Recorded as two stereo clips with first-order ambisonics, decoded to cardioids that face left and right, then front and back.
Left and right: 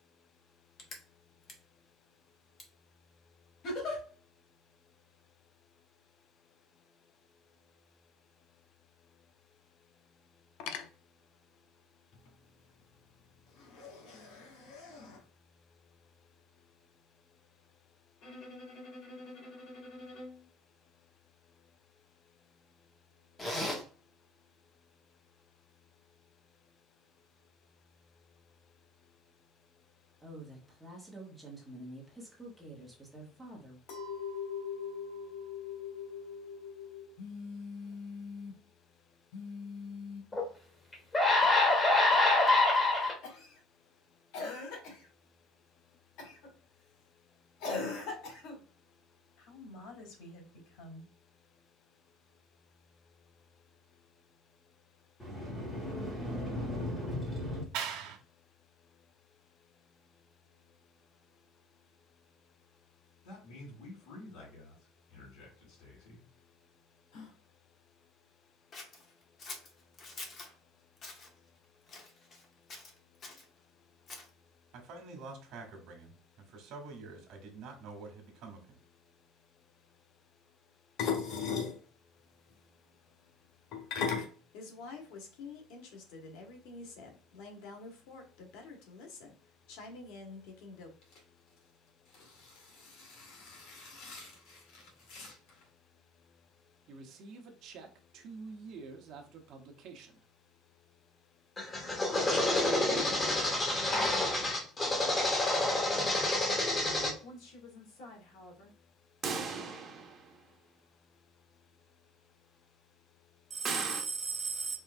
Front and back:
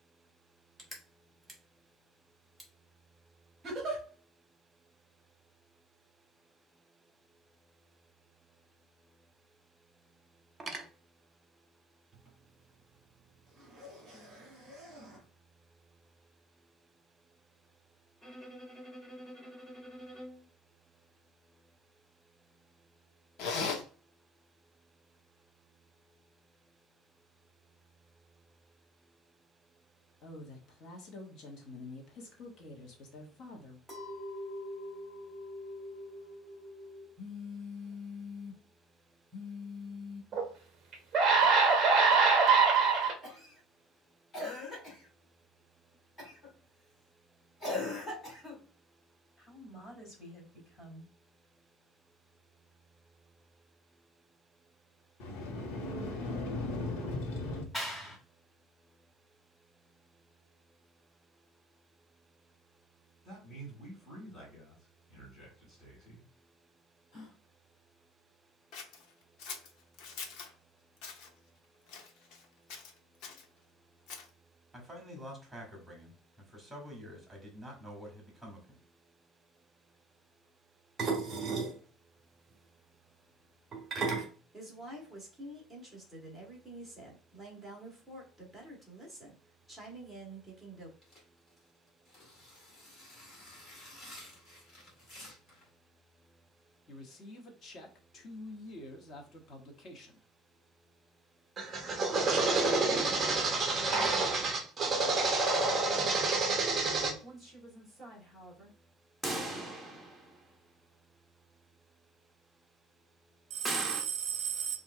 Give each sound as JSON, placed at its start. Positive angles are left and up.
{"t": 0.8, "sound": "crushing", "azimuth_deg": 80, "distance_m": 0.9}
{"t": 3.6, "sound": "a giggle", "azimuth_deg": 120, "distance_m": 1.6}
{"t": 10.6, "sound": "cutlery clinking", "azimuth_deg": 105, "distance_m": 0.6}
{"t": 12.1, "sound": "a zipper", "azimuth_deg": 110, "distance_m": 3.0}
{"t": 18.2, "sound": "a violin", "azimuth_deg": 70, "distance_m": 2.0}
{"t": 23.4, "sound": "a zipper", "azimuth_deg": 15, "distance_m": 1.0}
{"t": 30.2, "sound": "a woman speaking", "azimuth_deg": -5, "distance_m": 1.4}
{"t": 33.9, "sound": "a clink", "azimuth_deg": 80, "distance_m": 1.9}
{"t": 37.2, "sound": "a phone buzzing", "azimuth_deg": 100, "distance_m": 1.8}
{"t": 40.3, "sound": "a scream", "azimuth_deg": 145, "distance_m": 0.9}
{"t": 43.2, "sound": "a cough", "azimuth_deg": 75, "distance_m": 2.5}
{"t": 49.4, "sound": "a woman speaking", "azimuth_deg": 80, "distance_m": 3.0}
{"t": 55.2, "sound": "a sliding door", "azimuth_deg": 10, "distance_m": 1.2}
{"t": 57.7, "sound": "a clap", "azimuth_deg": -75, "distance_m": 1.3}
{"t": 63.2, "sound": "a man speaking", "azimuth_deg": 75, "distance_m": 3.0}
{"t": 67.1, "sound": "a gasp", "azimuth_deg": 70, "distance_m": 2.0}
{"t": 68.7, "sound": "scissors", "azimuth_deg": 30, "distance_m": 0.9}
{"t": 74.7, "sound": "a man speaking", "azimuth_deg": -90, "distance_m": 1.5}
{"t": 81.0, "sound": "dishes clattering", "azimuth_deg": 115, "distance_m": 1.2}
{"t": 84.5, "sound": "a woman speaking", "azimuth_deg": 90, "distance_m": 1.5}
{"t": 91.0, "sound": "tearing paper", "azimuth_deg": 65, "distance_m": 1.8}
{"t": 96.9, "sound": "a man speaking", "azimuth_deg": -55, "distance_m": 1.0}
{"t": 101.6, "sound": "a drill", "azimuth_deg": 140, "distance_m": 0.8}
{"t": 107.2, "sound": "a woman speaking", "azimuth_deg": 85, "distance_m": 2.0}
{"t": 109.2, "sound": "a pop", "azimuth_deg": -105, "distance_m": 0.8}
{"t": 113.5, "sound": "a bell", "azimuth_deg": -160, "distance_m": 0.7}